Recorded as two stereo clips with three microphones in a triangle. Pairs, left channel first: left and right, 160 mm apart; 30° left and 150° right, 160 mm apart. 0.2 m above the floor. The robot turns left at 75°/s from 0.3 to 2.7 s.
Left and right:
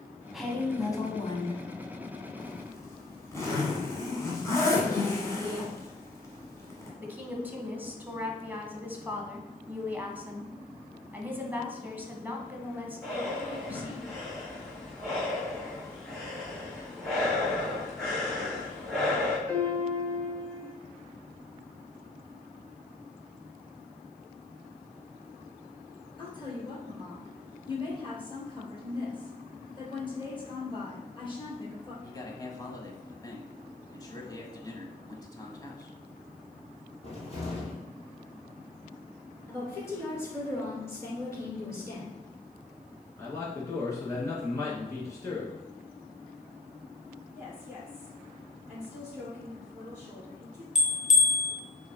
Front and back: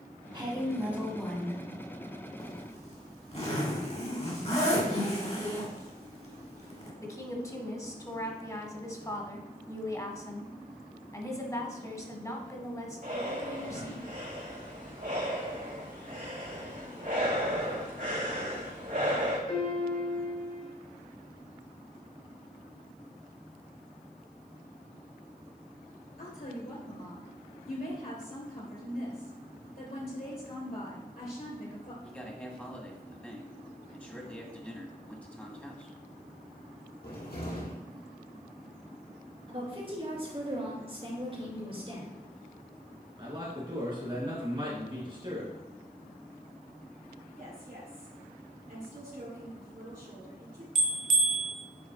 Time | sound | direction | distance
0.3 | a woman speaking | straight behind | 1.3 m
2.4 | a zipper | 50° left | 1.7 m
7.0 | a woman speaking | 20° right | 1.1 m
13.0 | breathing | straight behind | 2.5 m
19.5 | a piano | 15° left | 1.5 m
26.2 | a woman speaking | 30° left | 3 m
32.0 | a man speaking | 100° left | 1.1 m
37.0 | a cupboard door | 40° left | 2.5 m
39.5 | a woman speaking | 160° left | 3 m
43.2 | a man speaking | 160° left | 2.0 m
47.3 | a woman speaking | 170° right | 2.5 m
50.8 | a bell | 5° right | 1.1 m